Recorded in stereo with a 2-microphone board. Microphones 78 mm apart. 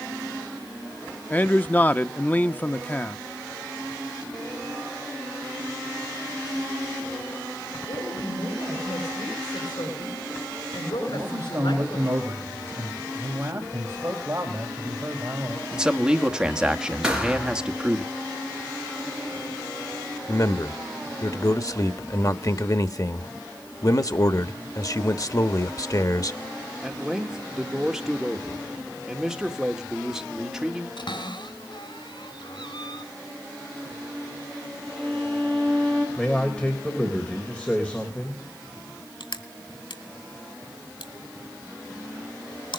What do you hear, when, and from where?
1.3 s a man speaking: 20° left (ahead or behind), 0.7 m
7.9 s a woman speaking: 75° left (ahead or behind), 7 m
11.1 s a man speaking: 30° right (ahead or behind), 3.5 m
15.7 s a man speaking: 10° right (ahead or behind), 1.5 m
17.0 s a thud: 10° right (ahead or behind), 4.5 m
20.3 s a man speaking: 45° left (ahead or behind), 1.2 m
26.8 s a man speaking: 5° right (ahead or behind), 2.5 m
31.0 s a cupboard door: 80° left, 6.5 m
34.8 s a violin: 10° left (ahead or behind), 9 m
36.2 s a man speaking: 15° left (ahead or behind), 3.5 m
39.2 s crushing: 90° left, 3 m